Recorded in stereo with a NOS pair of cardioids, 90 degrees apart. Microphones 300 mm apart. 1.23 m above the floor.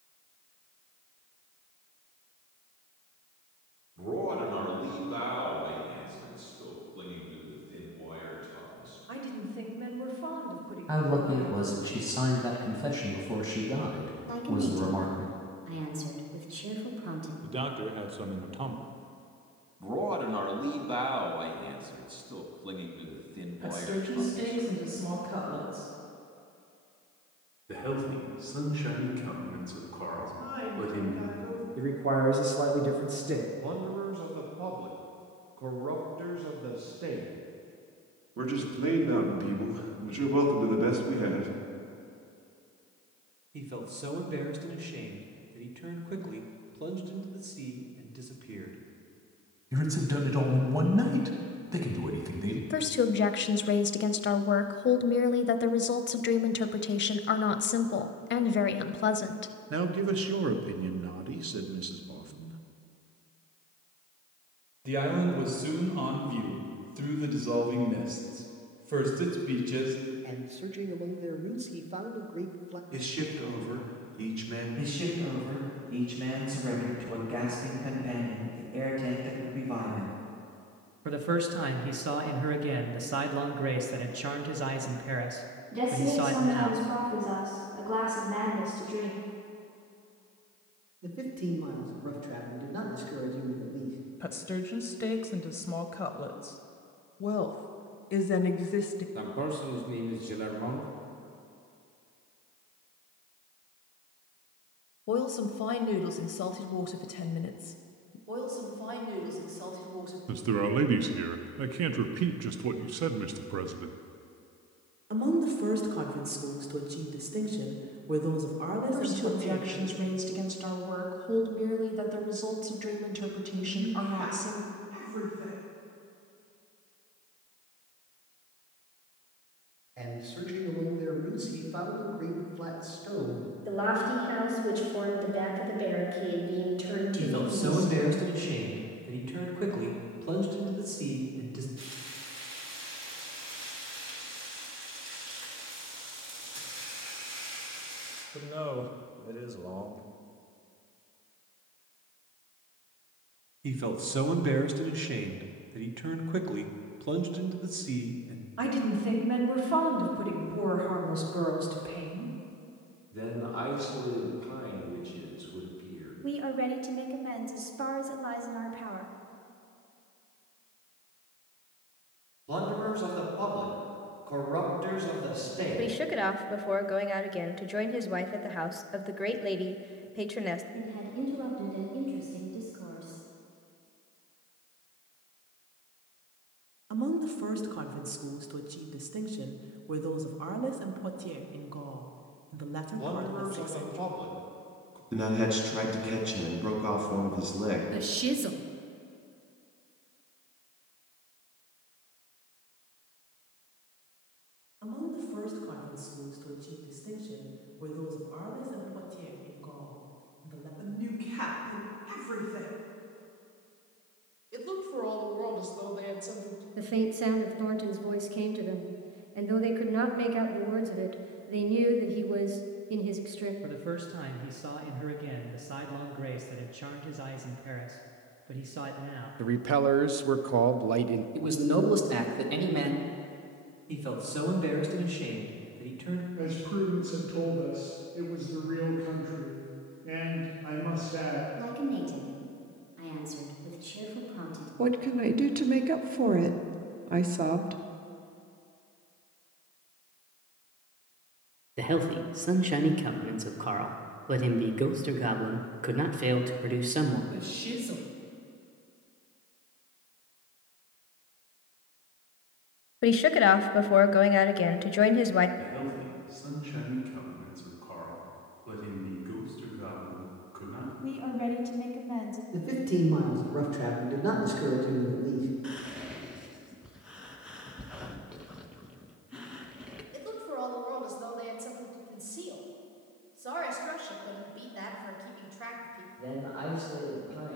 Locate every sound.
4.0 s a man speaking: 45° right, 2.5 m; by 9.0 s 80° right, 4.5 m
9.1 s a woman speaking: 45° right, 1.9 m
10.9 s a man speaking: 15° right, 1.3 m
14.2 s a woman speaking: 50° right, 1.6 m
17.4 s a man speaking: 20° right, 0.7 m
19.8 s a man speaking: 15° right, 1.5 m
23.6 s a woman speaking: 30° right, 2.5 m
27.7 s a man speaking: 40° right, 1.8 m
30.2 s a woman speaking: 55° right, 3 m
31.8 s a man speaking: 40° right, 1.0 m
33.6 s a man speaking: 65° right, 0.9 m
38.4 s a man speaking: 50° right, 1.7 m
43.5 s a man speaking: 35° right, 1.1 m
49.7 s a man speaking: 10° right, 1.2 m
52.7 s a woman speaking: 40° left, 0.6 m
59.7 s a man speaking: 50° right, 0.8 m
64.8 s a man speaking: 30° right, 1.6 m
70.2 s a man speaking: 20° right, 0.9 m
72.9 s a man speaking: 45° right, 1.9 m
74.8 s a man speaking: 30° right, 2.0 m
81.0 s a man speaking: 55° right, 0.8 m
85.7 s a woman speaking: 25° right, 2.5 m
91.0 s a man speaking: 65° right, 2 m
94.2 s a woman speaking: 10° left, 0.7 m
97.2 s a woman speaking: 40° left, 0.5 m
99.2 s a man speaking: 35° right, 0.9 m
105.1 s a woman speaking: 55° left, 0.5 m
108.3 s a woman speaking: 50° right, 2.5 m
110.3 s a man speaking: 60° right, 0.6 m
115.1 s a woman speaking: 35° right, 1.4 m
118.9 s a woman speaking: 25° right, 1.9 m
123.6 s a woman speaking: 55° right, 1.7 m
130.0 s a man speaking: 35° right, 3 m
133.7 s a woman speaking: 55° right, 3 m
137.2 s a man speaking: 50° right, 2.5 m
141.8 s frying: 60° right, 3 m
148.3 s a man speaking: 10° right, 0.8 m
153.6 s a man speaking: 45° right, 0.9 m
158.6 s a woman speaking: 50° right, 2.0 m
163.1 s a man speaking: 55° right, 2.5 m
166.2 s a woman speaking: 50° right, 1.1 m
172.5 s a man speaking: 55° right, 2.5 m
175.8 s a woman speaking: straight ahead, 0.6 m
180.7 s a woman speaking: 65° right, 1.1 m
186.9 s a woman speaking: 60° right, 1.0 m
193.0 s a man speaking: 45° right, 1.9 m
195.1 s a man speaking: 20° right, 2 m
197.9 s a woman speaking: 45° right, 0.8 m
204.8 s a woman speaking: 40° right, 3 m
210.8 s a woman speaking: 60° right, 2.5 m
214.5 s a woman speaking: 40° right, 1.6 m
216.8 s a woman speaking: 55° right, 0.9 m
223.6 s a man speaking: 55° right, 0.7 m
229.4 s a man speaking: 65° right, 0.5 m
231.3 s a man speaking: 70° right, 1.1 m
233.9 s a man speaking: 60° right, 2 m
236.4 s a man speaking: 60° right, 1.6 m
241.6 s a woman speaking: 70° right, 2.5 m
244.8 s a woman speaking: 30° right, 0.7 m
251.8 s a man speaking: 25° right, 0.9 m
257.3 s a woman speaking: 30° right, 1.8 m
263.0 s a woman speaking: 50° left, 0.6 m
265.6 s a man speaking: 70° right, 3 m
271.0 s a woman speaking: 5° left, 1.0 m
272.5 s a man speaking: 50° right, 2.5 m
275.6 s whispering: 5° right, 1.2 m
280.1 s a woman speaking: 45° right, 2 m
286.2 s a man speaking: 40° right, 2 m